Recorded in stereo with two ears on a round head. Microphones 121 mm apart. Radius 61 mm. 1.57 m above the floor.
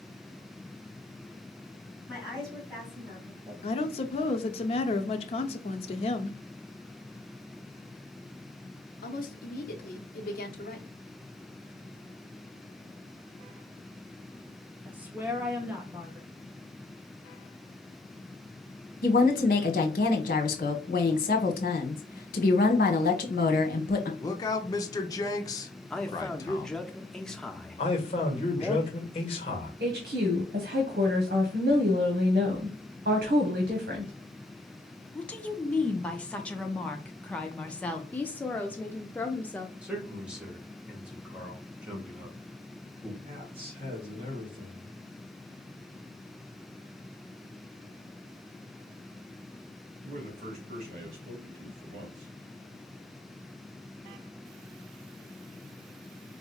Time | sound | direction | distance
2.1 | a woman speaking | centre (ahead or behind) | 2.5 m
3.6 | a woman speaking | 45° left (ahead or behind) | 0.7 m
9.0 | a woman speaking | 70° left (ahead or behind) | 1.0 m
14.8 | a woman speaking | 10° right (ahead or behind) | 1.5 m
19.0 | a woman speaking | 75° left (ahead or behind) | 1.1 m
24.2 | a man speaking | 25° left (ahead or behind) | 0.7 m
25.9 | a man speaking | 5° left (ahead or behind) | 0.7 m
27.8 | a man speaking | 45° left (ahead or behind) | 1.4 m
29.8 | a woman speaking | 75° right (ahead or behind) | 1.2 m
35.1 | a woman speaking | 10° left (ahead or behind) | 0.7 m
38.1 | a woman speaking | 10° left (ahead or behind) | 0.5 m
39.8 | a man speaking | 10° right (ahead or behind) | 1.5 m
43.2 | a man speaking | 40° right (ahead or behind) | 2 m
50.0 | a man speaking | 50° right (ahead or behind) | 1.9 m